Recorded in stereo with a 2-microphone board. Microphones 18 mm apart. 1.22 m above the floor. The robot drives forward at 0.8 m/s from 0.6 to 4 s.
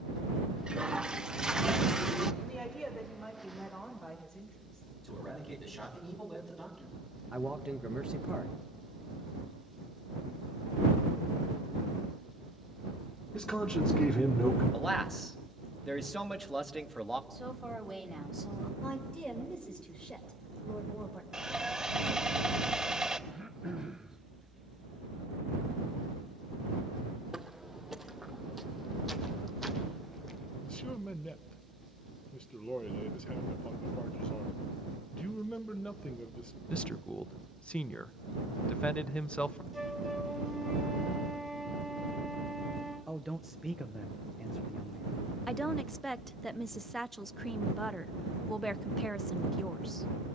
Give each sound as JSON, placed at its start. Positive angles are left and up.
{"t": 0.7, "sound": "a toilet flushing", "side_deg": -50, "distance_m": 0.6}
{"t": 2.4, "sound": "a woman speaking", "side_deg": 70, "distance_m": 4.5}
{"t": 5.0, "sound": "a man speaking", "side_deg": 15, "distance_m": 9.5}
{"t": 7.3, "sound": "a man speaking", "side_deg": -50, "distance_m": 1.3}
{"t": 13.3, "sound": "a man speaking", "side_deg": 45, "distance_m": 2.5}
{"t": 14.7, "sound": "a man speaking", "side_deg": 15, "distance_m": 1.9}
{"t": 17.3, "sound": "a woman speaking", "side_deg": 0, "distance_m": 4.0}
{"t": 18.8, "sound": "a woman speaking", "side_deg": 60, "distance_m": 5.0}
{"t": 21.3, "sound": "sawing", "side_deg": -30, "distance_m": 3.5}
{"t": 23.3, "sound": "throat clearing", "side_deg": -30, "distance_m": 2.0}
{"t": 27.3, "sound": "footsteps", "side_deg": -15, "distance_m": 2.5}
{"t": 30.6, "sound": "a man speaking", "side_deg": 55, "distance_m": 1.2}
{"t": 36.7, "sound": "a man speaking", "side_deg": 80, "distance_m": 0.5}
{"t": 39.7, "sound": "a flute", "side_deg": 0, "distance_m": 3.5}
{"t": 43.1, "sound": "a man speaking", "side_deg": -10, "distance_m": 0.6}
{"t": 45.5, "sound": "a woman speaking", "side_deg": 15, "distance_m": 0.6}